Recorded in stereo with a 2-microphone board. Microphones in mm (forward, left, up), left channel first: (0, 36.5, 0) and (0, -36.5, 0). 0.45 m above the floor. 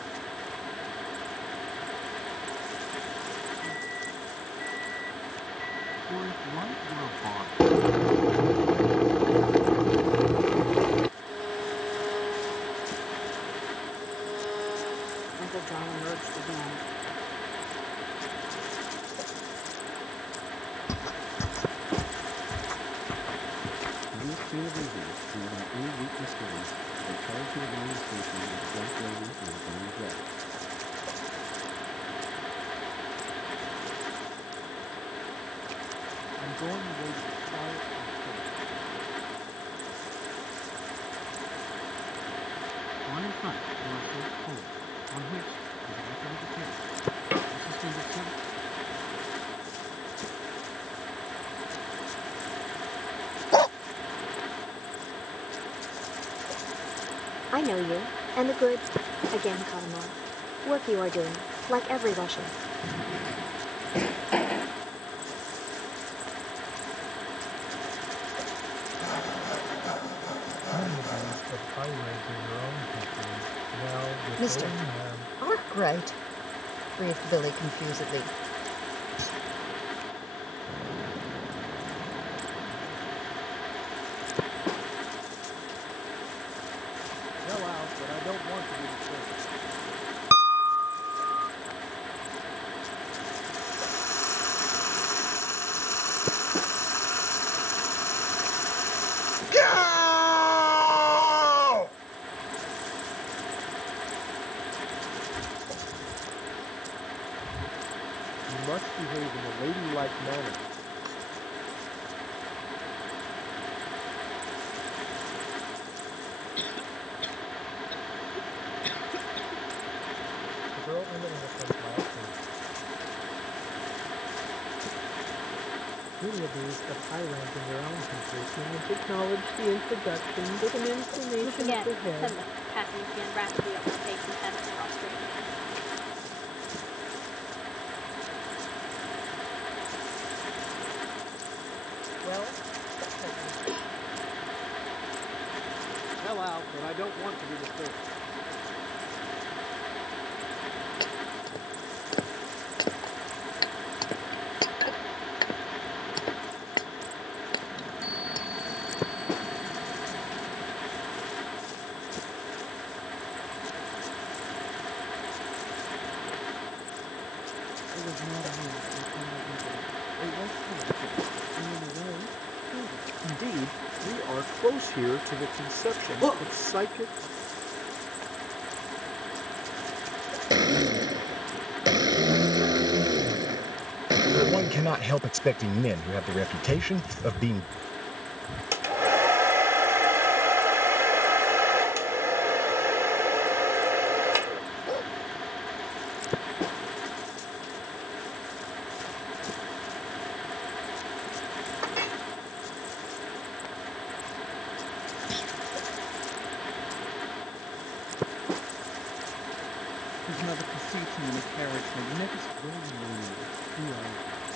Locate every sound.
3.6 s a microwave: 5° left (ahead or behind)
6.1 s a man speaking: 40° right (ahead or behind)
7.6 s boiling: 10° left (ahead or behind)
11.2 s a violin: centre (ahead or behind)
15.4 s a woman speaking: 35° left (ahead or behind)
20.9 s footsteps: 45° left (ahead or behind); by 25.0 s 20° left (ahead or behind)
24.1 s a man speaking: 10° right (ahead or behind)
36.4 s a man speaking: 30° left (ahead or behind)
43.1 s a man speaking: 20° right (ahead or behind)
47.3 s a snare drum: 30° right (ahead or behind)
53.5 s a dog barking: 80° left
57.5 s a woman speaking: 5° right (ahead or behind)
62.8 s a drawer: 15° left (ahead or behind)
69.0 s sawing: 50° left (ahead or behind)
70.7 s a man speaking: 30° right (ahead or behind)
74.4 s a woman speaking: 55° left (ahead or behind)
79.2 s a clunk: 50° right (ahead or behind)
80.7 s an explosion: 10° right (ahead or behind)
87.4 s a man speaking: 25° right (ahead or behind)
90.3 s a piano: 35° right (ahead or behind)
93.6 s a drill: 35° left (ahead or behind)
99.5 s a scream: 40° left (ahead or behind)
105.3 s footsteps: 40° right (ahead or behind); by 107.8 s 70° right (ahead or behind)
108.5 s a woman speaking: 35° left (ahead or behind)
111.0 s a drawer: 60° right (ahead or behind)
116.6 s a cough: 20° left (ahead or behind)
120.8 s a man speaking: 40° right (ahead or behind)
126.2 s a man speaking: 40° right (ahead or behind)
128.6 s a woman speaking: 20° left (ahead or behind)
131.4 s a woman speaking: 15° left (ahead or behind)
142.2 s a woman speaking: 40° left (ahead or behind)
143.7 s a cowbell: 15° right (ahead or behind)
146.2 s a man speaking: 10° left (ahead or behind)
151.0 s chopping: 85° left
157.7 s a chime: 50° left (ahead or behind)
167.9 s a woman speaking: 40° right (ahead or behind)
173.2 s a man speaking: 35° right (ahead or behind)
176.2 s a shout: 5° left (ahead or behind)
180.5 s a blender: 70° right (ahead or behind)
184.4 s a man speaking: 5° left (ahead or behind)
186.7 s footsteps: 15° left (ahead or behind); by 188.6 s 5° right (ahead or behind)
188.7 s a hair dryer: 40° right (ahead or behind)
194.9 s a dog barking: 90° left
201.8 s a clink: 40° right (ahead or behind)
205.3 s a clunk: 5° left (ahead or behind)
210.3 s a woman speaking: 55° left (ahead or behind)
212.6 s a man speaking: 25° left (ahead or behind)